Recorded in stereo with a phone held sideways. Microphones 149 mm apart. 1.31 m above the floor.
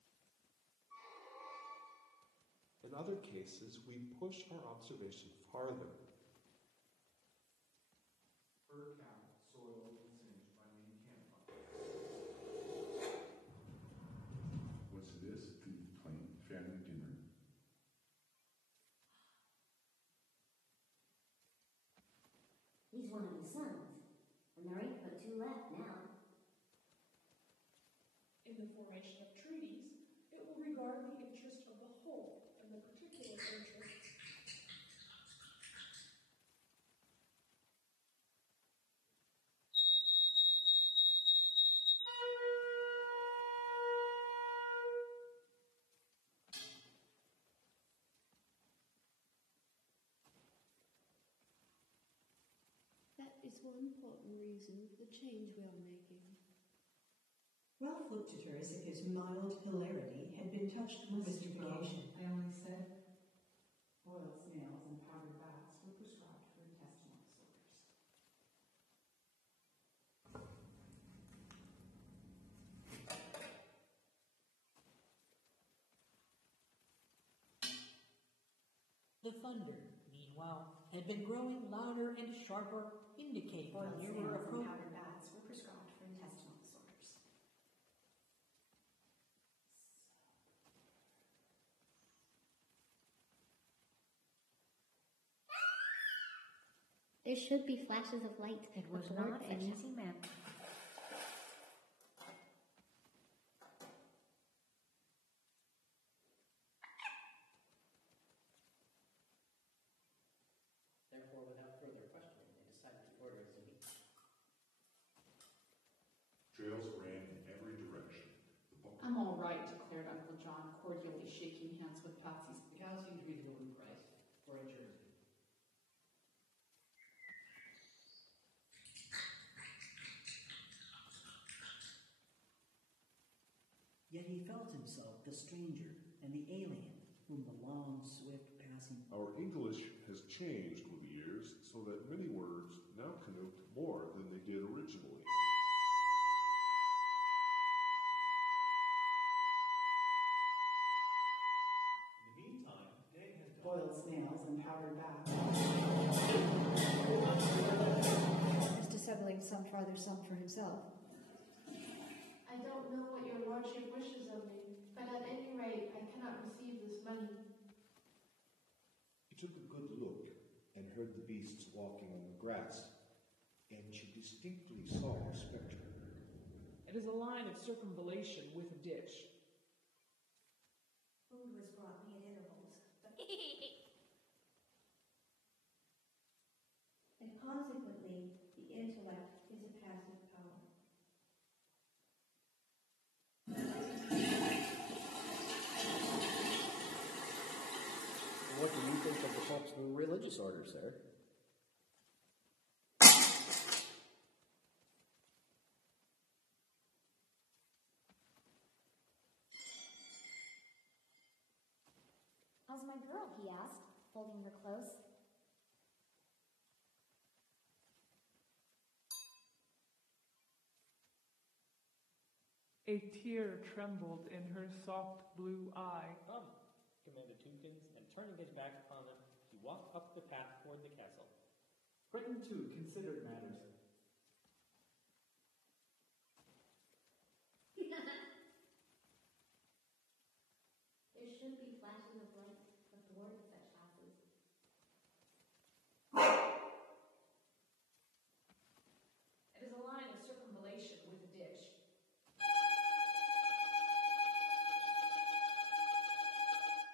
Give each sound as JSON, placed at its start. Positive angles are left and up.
{"t": 0.9, "sound": "a squeak", "side_deg": 0, "distance_m": 2.5}
{"t": 2.8, "sound": "a man speaking", "side_deg": -35, "distance_m": 0.9}
{"t": 8.7, "sound": "a man speaking", "side_deg": -5, "distance_m": 4.0}
{"t": 11.5, "sound": "keys jangling", "side_deg": 10, "distance_m": 2.0}
{"t": 13.5, "sound": "a rattle", "side_deg": 55, "distance_m": 2.0}
{"t": 14.9, "sound": "a man speaking", "side_deg": 10, "distance_m": 2.5}
{"t": 19.1, "sound": "whispering", "side_deg": -30, "distance_m": 4.0}
{"t": 22.9, "sound": "a woman speaking", "side_deg": -20, "distance_m": 1.8}
{"t": 28.4, "sound": "a woman speaking", "side_deg": 85, "distance_m": 3.0}
{"t": 33.1, "sound": "chewing", "side_deg": -15, "distance_m": 4.5}
{"t": 39.7, "sound": "a fire alarm", "side_deg": 35, "distance_m": 2.5}
{"t": 42.0, "sound": "a flute", "side_deg": 55, "distance_m": 3.5}
{"t": 46.5, "sound": "dishes clattering", "side_deg": 30, "distance_m": 4.5}
{"t": 53.2, "sound": "a woman speaking", "side_deg": 60, "distance_m": 0.6}
{"t": 57.8, "sound": "a woman speaking", "side_deg": -50, "distance_m": 2.0}
{"t": 61.1, "sound": "a woman speaking", "side_deg": -25, "distance_m": 5.5}
{"t": 64.0, "sound": "a woman speaking", "side_deg": -40, "distance_m": 2.5}
{"t": 70.2, "sound": "a zipper", "side_deg": -20, "distance_m": 1.3}
{"t": 73.1, "sound": "a drawer", "side_deg": 20, "distance_m": 1.8}
{"t": 77.6, "sound": "dishes clattering", "side_deg": -10, "distance_m": 1.3}
{"t": 79.2, "sound": "a man speaking", "side_deg": 35, "distance_m": 1.1}
{"t": 83.7, "sound": "a woman speaking", "side_deg": 10, "distance_m": 3.0}
{"t": 89.7, "sound": "whispering", "side_deg": 65, "distance_m": 3.0}
{"t": 95.5, "sound": "a baby crying", "side_deg": 45, "distance_m": 1.3}
{"t": 97.2, "sound": "a woman speaking", "side_deg": -55, "distance_m": 0.6}
{"t": 98.8, "sound": "a woman speaking", "side_deg": 10, "distance_m": 0.8}
{"t": 100.2, "sound": "a splash", "side_deg": -15, "distance_m": 1.4}
{"t": 102.0, "sound": "a microwave", "side_deg": 25, "distance_m": 1.1}
{"t": 106.8, "sound": "a bird", "side_deg": 5, "distance_m": 1.3}
{"t": 111.1, "sound": "a man speaking", "side_deg": 55, "distance_m": 2.0}
{"t": 113.8, "sound": "a camera shutter", "side_deg": 30, "distance_m": 3.0}
{"t": 116.5, "sound": "a man speaking", "side_deg": -5, "distance_m": 4.0}
{"t": 119.0, "sound": "a woman speaking", "side_deg": 40, "distance_m": 2.5}
{"t": 122.7, "sound": "a man speaking", "side_deg": 45, "distance_m": 3.0}
{"t": 127.0, "sound": "a bird", "side_deg": -15, "distance_m": 4.5}
{"t": 128.7, "sound": "chewing", "side_deg": -15, "distance_m": 4.0}
{"t": 134.1, "sound": "a man speaking", "side_deg": -60, "distance_m": 0.8}
{"t": 139.1, "sound": "a man speaking", "side_deg": 40, "distance_m": 0.7}
{"t": 145.2, "sound": "a trumpet", "side_deg": -5, "distance_m": 4.5}
{"t": 152.2, "sound": "a man speaking", "side_deg": 90, "distance_m": 3.5}
{"t": 153.6, "sound": "a woman speaking", "side_deg": 45, "distance_m": 3.5}
{"t": 155.2, "sound": "hammering", "side_deg": 50, "distance_m": 4.0}
{"t": 158.8, "sound": "a woman speaking", "side_deg": 60, "distance_m": 0.9}
{"t": 161.0, "sound": "a toilet flushing", "side_deg": 35, "distance_m": 2.5}
{"t": 162.5, "sound": "a woman speaking", "side_deg": -5, "distance_m": 5.0}
{"t": 169.3, "sound": "a man speaking", "side_deg": 55, "distance_m": 1.2}
{"t": 174.8, "sound": "an explosion", "side_deg": 80, "distance_m": 0.9}
{"t": 176.9, "sound": "a woman speaking", "side_deg": -45, "distance_m": 0.6}
{"t": 181.3, "sound": "a woman speaking", "side_deg": -5, "distance_m": 5.0}
{"t": 183.2, "sound": "a giggle", "side_deg": 5, "distance_m": 0.6}
{"t": 187.2, "sound": "a woman speaking", "side_deg": 45, "distance_m": 3.0}
{"t": 193.5, "sound": "a toilet flushing", "side_deg": 5, "distance_m": 3.0}
{"t": 198.5, "sound": "a man speaking", "side_deg": 40, "distance_m": 0.7}
{"t": 203.0, "sound": "breaking glass", "side_deg": 15, "distance_m": 0.7}
{"t": 209.5, "sound": "a dropped coin", "side_deg": -30, "distance_m": 5.0}
{"t": 212.7, "sound": "a woman speaking", "side_deg": 35, "distance_m": 1.1}
{"t": 219.1, "sound": "a bell", "side_deg": 20, "distance_m": 1.1}
{"t": 222.9, "sound": "a woman speaking", "side_deg": -5, "distance_m": 0.5}
{"t": 226.3, "sound": "a man speaking", "side_deg": 45, "distance_m": 0.9}
{"t": 232.1, "sound": "a man speaking", "side_deg": 40, "distance_m": 2.0}
{"t": 237.8, "sound": "laughter", "side_deg": -30, "distance_m": 1.2}
{"t": 241.1, "sound": "a woman speaking", "side_deg": -30, "distance_m": 2.5}
{"t": 246.1, "sound": "a dog barking", "side_deg": -25, "distance_m": 4.5}
{"t": 249.5, "sound": "a woman speaking", "side_deg": 5, "distance_m": 4.0}
{"t": 252.4, "sound": "a violin", "side_deg": 40, "distance_m": 0.6}